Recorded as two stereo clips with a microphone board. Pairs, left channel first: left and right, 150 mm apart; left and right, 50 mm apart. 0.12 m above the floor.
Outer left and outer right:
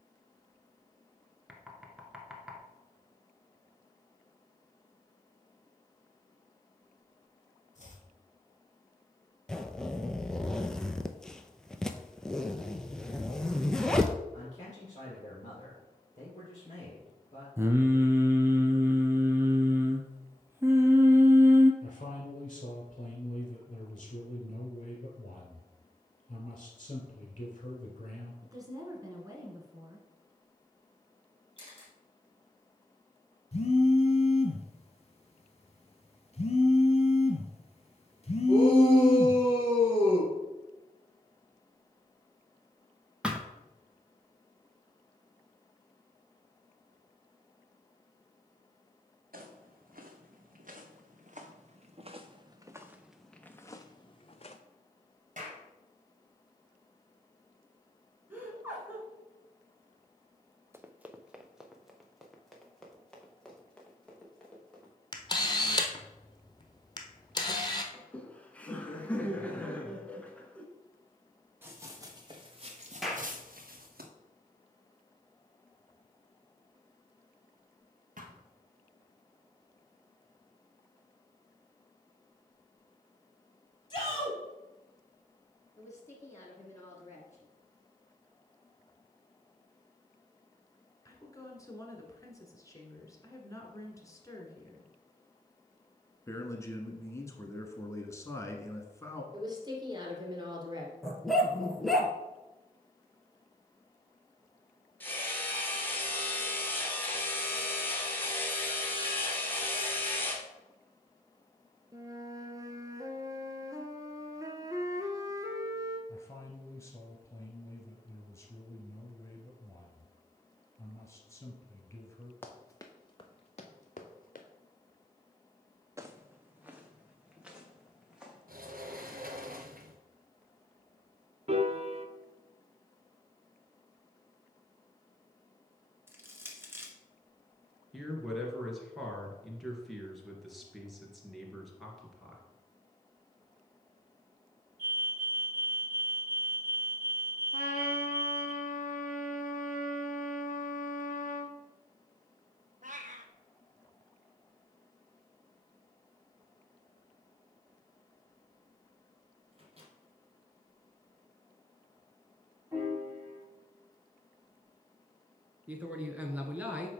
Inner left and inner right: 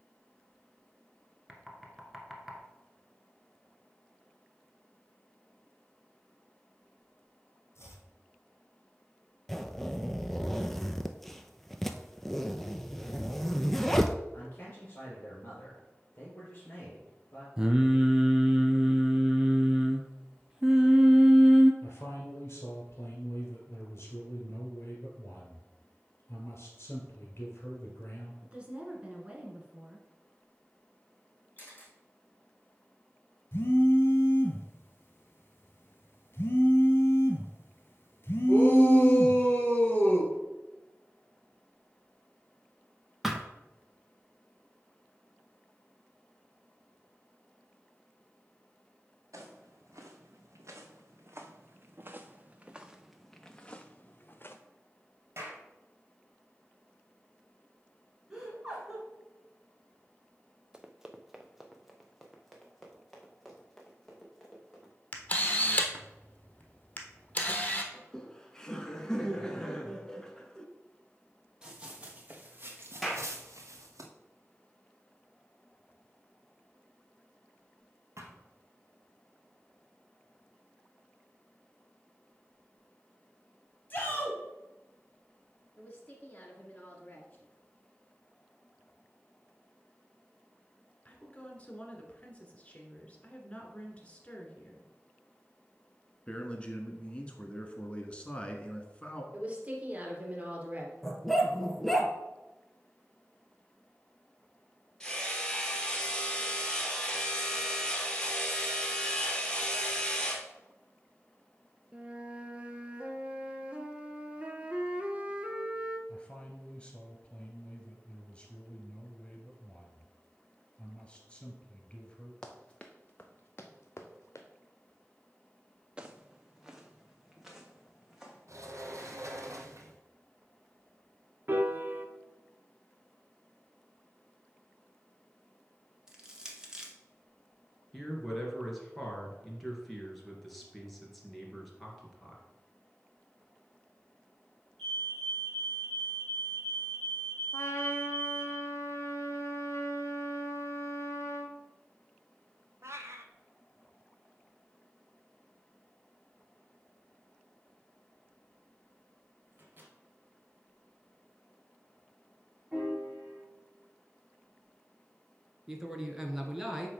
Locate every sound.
1.5 s knocking: 5° right (ahead or behind), 1.2 m
7.8 s chopping: 55° left (ahead or behind), 1.7 m
9.5 s a zipper: 5° left (ahead or behind), 0.6 m
14.3 s a man speaking: 25° left (ahead or behind), 3 m
17.6 s singing: 15° right (ahead or behind), 0.8 m
21.8 s a man speaking: 35° left (ahead or behind), 2 m
28.4 s a woman speaking: 25° right (ahead or behind), 1.7 m
31.6 s a camera shutter: 35° left (ahead or behind), 4 m
33.5 s a phone buzzing: 45° left (ahead or behind), 1.5 m
38.5 s a shout: 20° left (ahead or behind), 1.7 m
43.2 s a thud: 5° right (ahead or behind), 0.9 m
49.3 s footsteps: 75° right (ahead or behind), 2.5 m; by 54.6 s 45° left (ahead or behind), 1.1 m
55.4 s a clap: 55° right (ahead or behind), 2.5 m
58.3 s laughter: 10° right (ahead or behind), 1.8 m
60.7 s running footsteps: 15° right (ahead or behind), 0.6 m; by 64.9 s 5° left (ahead or behind), 3 m
65.1 s a camera shutter: 30° left (ahead or behind), 1.2 m
67.9 s laughter: 10° left (ahead or behind), 1.1 m
71.6 s running footsteps: 15° right (ahead or behind), 1.9 m; by 74.0 s 90° right, 1.5 m
73.0 s a clap: centre (ahead or behind), 2 m
78.2 s a thud: 65° right (ahead or behind), 1.3 m
83.9 s a shout: 30° left (ahead or behind), 3.5 m
85.8 s a woman speaking: 20° left (ahead or behind), 1.5 m
91.0 s a woman speaking: 20° left (ahead or behind), 1.5 m
96.3 s a man speaking: 20° left (ahead or behind), 1.1 m
99.3 s a woman speaking: 30° right (ahead or behind), 2 m
101.0 s a dog barking: centre (ahead or behind), 1.1 m
105.0 s hammering: 15° left (ahead or behind), 1.4 m
111.9 s a flute: 25° right (ahead or behind), 0.8 m
116.1 s a man speaking: 20° left (ahead or behind), 1.7 m
122.4 s running footsteps: 15° left (ahead or behind), 1.1 m; by 124.5 s 65° left (ahead or behind), 1.4 m
126.0 s footsteps: 20° right (ahead or behind), 0.8 m; by 129.2 s 5° right (ahead or behind), 3 m
128.5 s a sliding door: 75° right (ahead or behind), 0.9 m
131.5 s a piano: 45° right (ahead or behind), 0.7 m
136.1 s crushing: 15° right (ahead or behind), 1.4 m
137.9 s a man speaking: centre (ahead or behind), 2 m
144.8 s a fire alarm: 5° right (ahead or behind), 3 m
147.5 s a trumpet: 65° left (ahead or behind), 0.9 m
152.8 s a cat meowing: 60° right (ahead or behind), 0.7 m
159.5 s a microwave: 40° right (ahead or behind), 1.9 m
162.7 s a piano: 15° right (ahead or behind), 2.5 m
165.7 s a man speaking: 10° right (ahead or behind), 1.4 m